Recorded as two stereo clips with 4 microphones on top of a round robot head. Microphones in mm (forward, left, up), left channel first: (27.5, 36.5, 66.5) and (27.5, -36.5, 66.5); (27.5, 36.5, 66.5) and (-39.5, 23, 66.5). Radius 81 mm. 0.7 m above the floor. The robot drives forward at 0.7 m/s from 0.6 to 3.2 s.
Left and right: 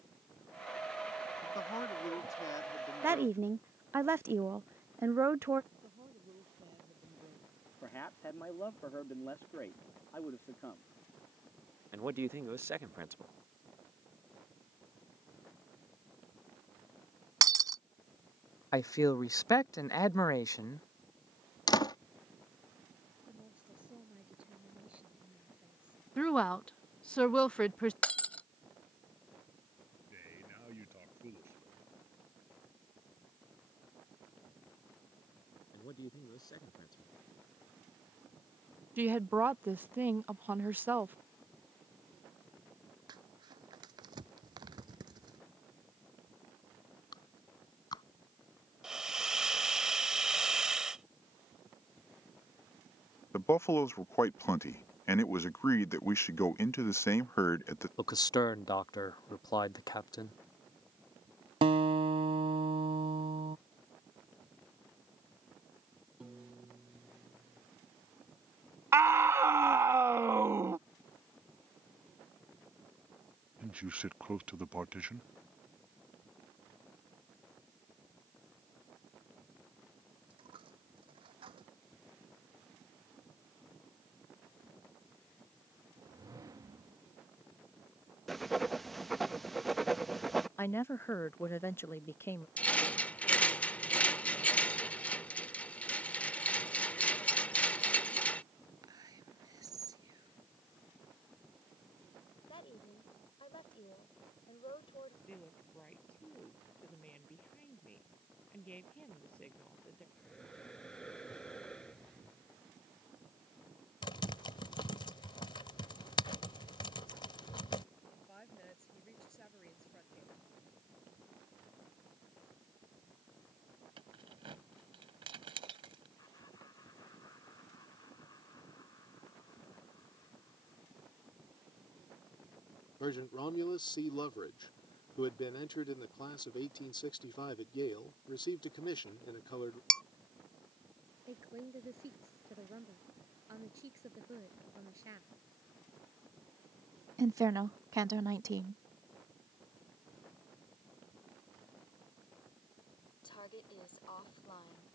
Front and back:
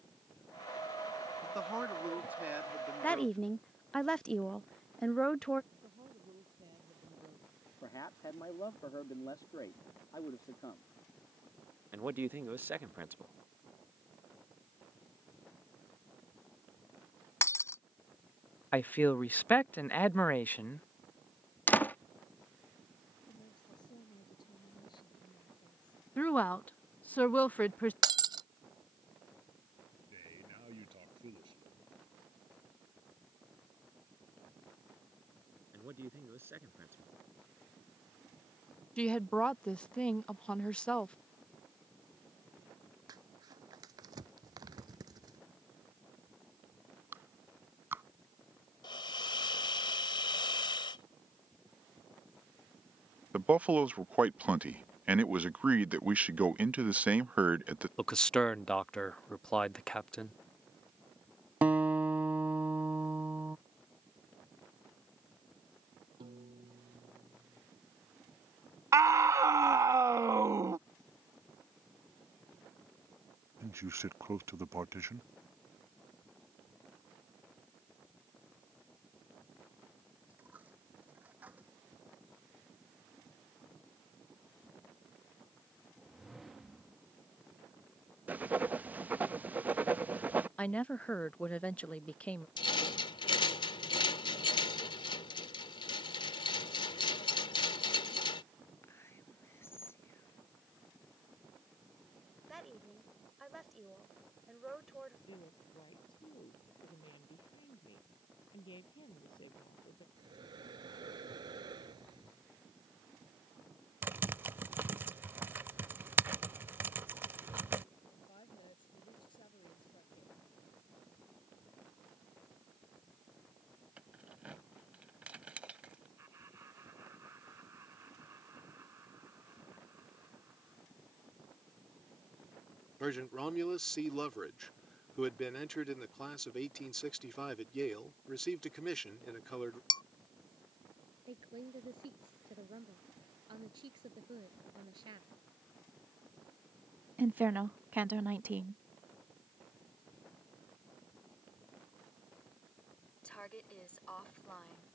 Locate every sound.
1.4 s a man speaking: 100° left; by 3.5 s 140° left
3.0 s a woman speaking: 40° right; by 5.6 s 60° right
5.7 s a man speaking: 130° right
7.8 s a man speaking: 35° left
11.9 s a man speaking: 125° right
17.4 s breaking glass: 50° right
18.7 s a man speaking: 70° left
21.7 s a door slam: 75° left
23.3 s a woman speaking: 15° right
26.2 s a woman speaking: 35° left
28.0 s breaking glass: 165° left
30.1 s a man speaking: 150° right
35.7 s a man speaking: 135° left
39.0 s a woman speaking: 50° right
43.1 s crumpling: 125° right
47.1 s a clap: 130° left
48.8 s a hiss: 5° right
53.3 s a man speaking: 130° left
58.0 s a man speaking: 90° left
61.6 s a guitar: 90° right
66.2 s a piano: 170° right
68.9 s a scream: 135° right
73.6 s a man speaking: 155° right
80.3 s a dropped coin: 95° right
86.0 s a whoosh: 85° right
88.3 s writing: 175° left
90.6 s a woman speaking: 70° left
92.6 s a rattle: 20° left
98.8 s whispering: 50° right
102.5 s a woman speaking: 105° left
105.3 s a woman speaking: 15° left
110.2 s breathing: 170° left
114.0 s typing on a keyboard: 130° left
118.1 s a woman speaking: 10° left
124.0 s keys jangling: 90° right
126.2 s laughter: 140° left
133.0 s a man speaking: 95° left
139.9 s dishes clattering: 10° left
141.3 s a woman speaking: 145° right
147.2 s a woman speaking: 110° right
153.2 s a woman speaking: 85° left